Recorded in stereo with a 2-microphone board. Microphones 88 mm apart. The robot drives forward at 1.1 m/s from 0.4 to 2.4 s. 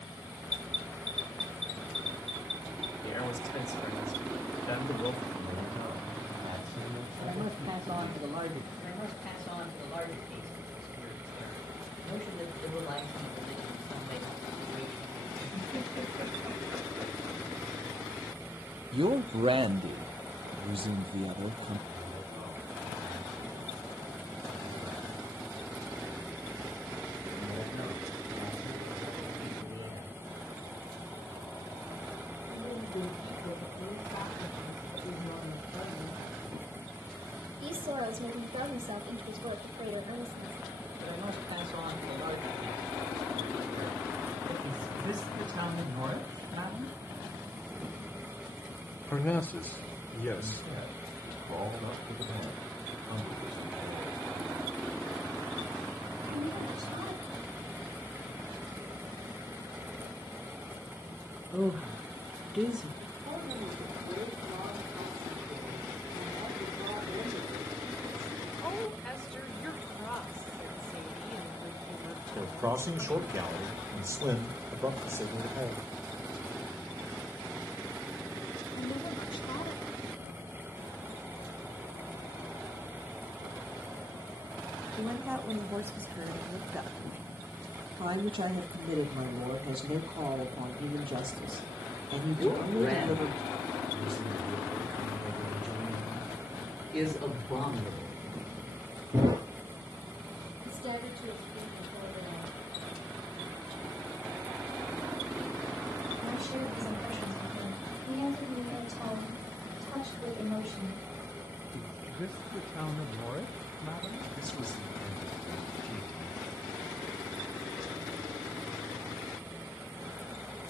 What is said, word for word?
The air was tense for us. Down the rope. I must pass on to the larger. I must pass on to the larger case of this experience. Notion that it relies on religion in some way. You're branded, resumed the other. These sorrows made him throw himself into his work with greater earnestness. But I must pass on to the larger case. Is this the town of North Mountain? Parnassus, yes. Crawled up to the back. Oh, how dizzy. Oh, Esther, you're cross, said Sadie in a good-humored tone. They were crossing a short gallery, and Slim abruptly signaled ahead. I went out when the horse was heard and looked up. The crime which I have committed, my lord, has no call upon human justice, and you do only deliver. Is abominable. He staggered to his feet before the lamp. I shared his impressions with him. He answered me in a tone touched with emotion. Is this the town of North, madam? This was the end of the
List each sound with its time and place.
0.5 s an alarm: 15° left (ahead or behind), 1.2 m; by 2.9 s 5° left (ahead or behind), 3.5 m
3.0 s a man speaking: 40° left (ahead or behind), 2.0 m
5.3 s a man speaking: 85° right, 5 m
7.2 s a man speaking: 65° right (ahead or behind), 1.3 m
8.8 s a man speaking: 10° left (ahead or behind), 7 m
15.3 s a giggle: 40° right (ahead or behind), 6 m
18.9 s a man speaking: 85° right, 0.7 m
21.9 s a man speaking: 50° right (ahead or behind), 9 m
27.4 s a man speaking: 65° right (ahead or behind), 6 m
32.5 s a woman speaking: 50° left (ahead or behind), 4 m
37.6 s a woman speaking: 80° right, 1.7 m
41.0 s a man speaking: 70° right (ahead or behind), 2.0 m
44.6 s a man speaking: 50° right (ahead or behind), 3 m
49.1 s a man speaking: 20° left (ahead or behind), 1.1 m
50.4 s a man speaking: 55° right (ahead or behind), 2 m
56.3 s a woman speaking: 50° right (ahead or behind), 4 m
61.5 s a woman speaking: 5° right (ahead or behind), 1.3 m
63.0 s a woman speaking: 85° right, 5 m
68.6 s a woman speaking: 10° left (ahead or behind), 1.6 m
72.3 s a man speaking: 30° right (ahead or behind), 1.6 m
78.7 s a woman speaking: 60° left (ahead or behind), 1.5 m
85.0 s a woman speaking: 25° right (ahead or behind), 1.2 m
88.0 s a woman speaking: 75° right (ahead or behind), 1.5 m
92.3 s a man speaking: centre (ahead or behind), 8 m
99.1 s a thud: 35° right (ahead or behind), 3 m
100.6 s a woman speaking: 85° right, 3.5 m
106.2 s a woman speaking: 35° right (ahead or behind), 6 m
111.7 s a man speaking: 15° left (ahead or behind), 0.5 m
114.3 s a man speaking: 10° left (ahead or behind), 1.9 m